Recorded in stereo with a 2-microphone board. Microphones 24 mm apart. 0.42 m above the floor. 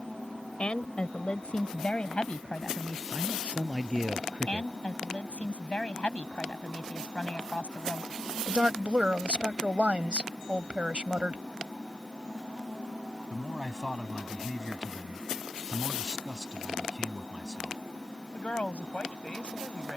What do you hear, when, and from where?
0.6 s a woman speaking: 45° left (ahead or behind); by 3.0 s 50° left (ahead or behind)
3.1 s a man speaking: 45° right (ahead or behind)
4.5 s a woman speaking: 65° left (ahead or behind)
8.5 s a woman speaking: 50° right (ahead or behind)
13.3 s a man speaking: 20° left (ahead or behind)
18.3 s a woman speaking: 65° left (ahead or behind)